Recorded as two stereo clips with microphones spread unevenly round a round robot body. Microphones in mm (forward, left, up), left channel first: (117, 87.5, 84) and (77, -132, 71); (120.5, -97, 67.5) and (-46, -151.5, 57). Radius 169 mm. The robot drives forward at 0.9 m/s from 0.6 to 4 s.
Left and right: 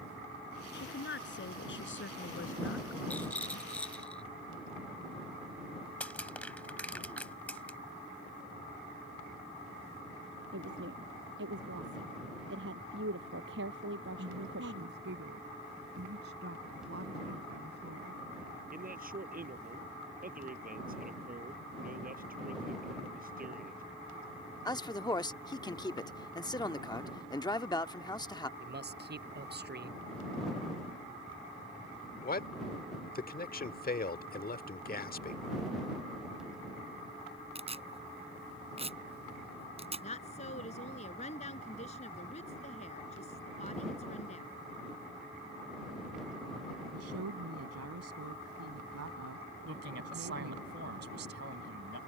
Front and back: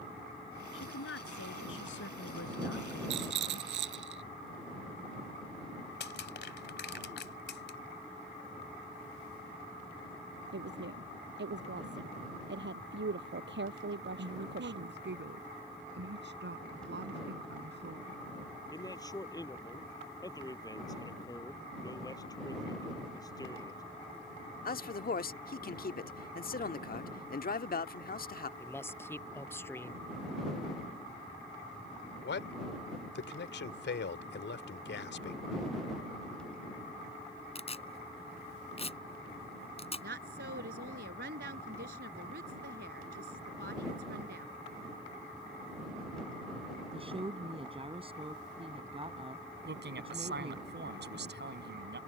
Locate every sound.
0.7 s a woman speaking: 40° left; by 3.7 s 55° left
3.1 s a rattle: 165° left
6.0 s crushing: 5° right
10.5 s a woman speaking: 150° right
14.2 s a woman speaking: 150° right
18.7 s a man speaking: 50° right
24.6 s a man speaking: 10° left
28.6 s a man speaking: 60° right
32.2 s a man speaking: 30° left
37.5 s tearing paper: 35° right
40.0 s a woman speaking: 150° left
46.9 s a woman speaking: 105° right
49.6 s a man speaking: 150° right